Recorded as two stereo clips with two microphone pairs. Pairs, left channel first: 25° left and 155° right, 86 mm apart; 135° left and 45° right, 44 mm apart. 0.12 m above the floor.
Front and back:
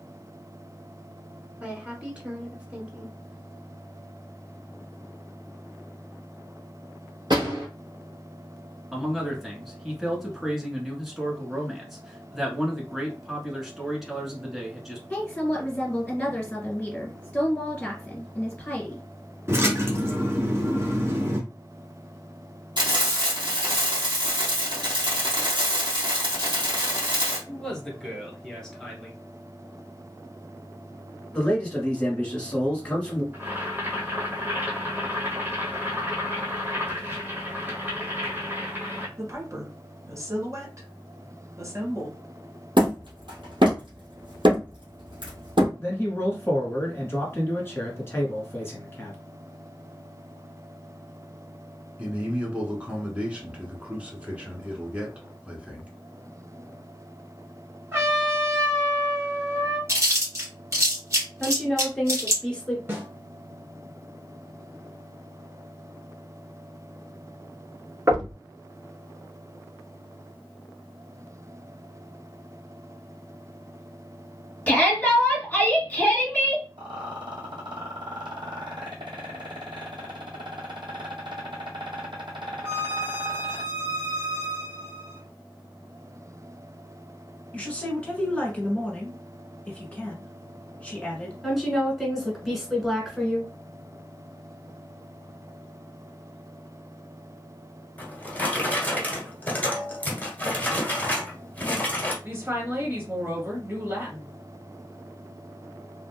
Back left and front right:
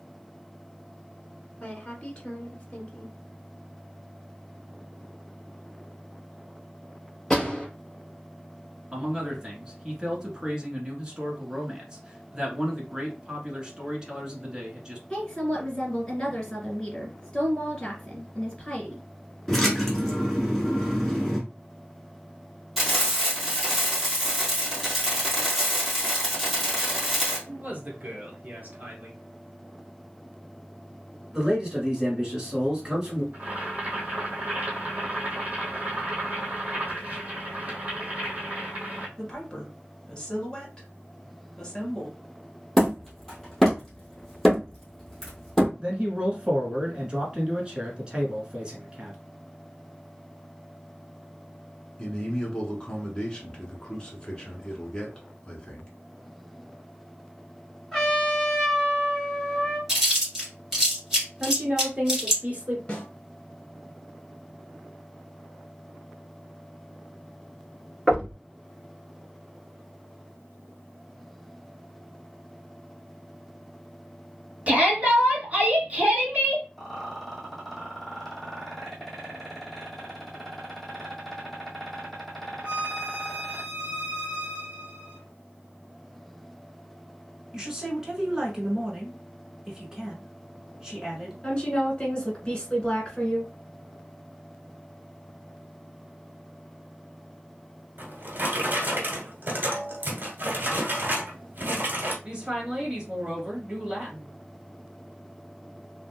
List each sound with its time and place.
1.6 s a woman speaking: 145° left, 1.1 m
7.3 s a door slam: 140° right, 1.8 m
8.9 s a man speaking: 75° right, 1.1 m
15.1 s a woman speaking: 70° left, 1.6 m
19.5 s a splash: 145° right, 1.1 m
22.8 s frying: 130° right, 2 m
27.5 s a man speaking: 60° right, 1.5 m
31.3 s a man speaking: 25° right, 1.4 m
33.3 s boiling: 90° right, 1.3 m
39.2 s a woman speaking: 160° right, 1.6 m
42.8 s hammering: 140° right, 1.7 m
45.8 s a man speaking: 5° right, 1.2 m
52.0 s a man speaking: 165° left, 1.1 m
57.9 s a trumpet: 140° right, 1.5 m
59.9 s chewing: 120° right, 2.0 m
61.4 s a woman speaking: 50° right, 1.3 m
62.9 s a snare drum: 175° left, 1.5 m
68.1 s knocking: 135° right, 1.6 m
74.7 s a shout: 30° right, 2 m
76.8 s a rattle: 135° right, 1.5 m
82.7 s a violin: 100° right, 1.0 m
87.5 s a woman speaking: 15° right, 1.1 m
91.4 s a woman speaking: 115° left, 1.4 m
98.0 s a drawer: 45° right, 1.3 m
102.2 s a woman speaking: 100° right, 2.0 m